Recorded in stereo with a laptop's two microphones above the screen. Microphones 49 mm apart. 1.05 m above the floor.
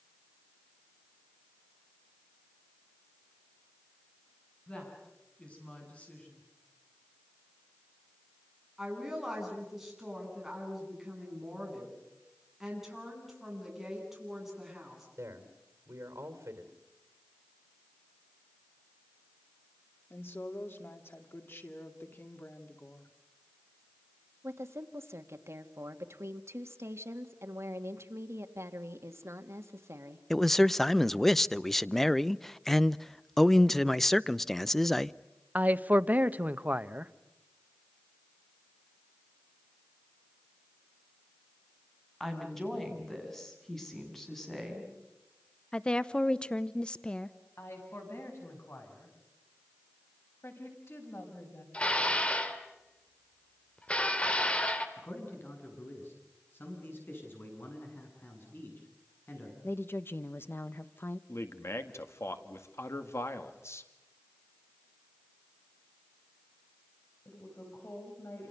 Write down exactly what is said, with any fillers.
That is my decision. I realized with the start that I was becoming morbid, and turned from the gate towards the house. There, we are all fitted. And so those knights had good cheer of the King Brandegore. With a simple circuit, therefore, between two stations and where an intermediate battery is not necessary. It was Sir Simon's wish that we should marry, and owing to my circumstances, I... I forbear to inquire. I'm enjoying this, he seemed to say. I therefore returned in despair. I forbear to inquire. Frederick did love her then. According to Doctor Bruce, some of these fishes weigh one and a half pounds each, and are... Lady Georgina was now in her fine... Ligmagda fought with utter violence. It was a cold night.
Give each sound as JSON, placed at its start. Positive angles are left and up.
{"t": 4.7, "sound": "a woman speaking", "side_deg": 25, "distance_m": 9.5}
{"t": 8.8, "sound": "a woman speaking", "side_deg": -5, "distance_m": 9.5}
{"t": 15.2, "sound": "a man speaking", "side_deg": -85, "distance_m": 3.5}
{"t": 20.1, "sound": "a woman speaking", "side_deg": 55, "distance_m": 2.5}
{"t": 24.4, "sound": "a woman speaking", "side_deg": -75, "distance_m": 1.9}
{"t": 30.3, "sound": "a man speaking", "side_deg": 5, "distance_m": 0.6}
{"t": 35.5, "sound": "a man speaking", "side_deg": -35, "distance_m": 0.7}
{"t": 42.2, "sound": "a woman speaking", "side_deg": 5, "distance_m": 7.5}
{"t": 45.7, "sound": "a woman speaking", "side_deg": 20, "distance_m": 0.7}
{"t": 47.6, "sound": "a man speaking", "side_deg": 70, "distance_m": 7.5}
{"t": 50.4, "sound": "a woman speaking", "side_deg": 70, "distance_m": 6.5}
{"t": 51.7, "sound": "dishes clattering", "side_deg": 25, "distance_m": 2.5}
{"t": 55.0, "sound": "a man speaking", "side_deg": 50, "distance_m": 9.0}
{"t": 59.6, "sound": "a woman speaking", "side_deg": 55, "distance_m": 1.1}
{"t": 61.3, "sound": "a man speaking", "side_deg": 75, "distance_m": 1.9}
{"t": 67.2, "sound": "a woman speaking", "side_deg": 70, "distance_m": 8.0}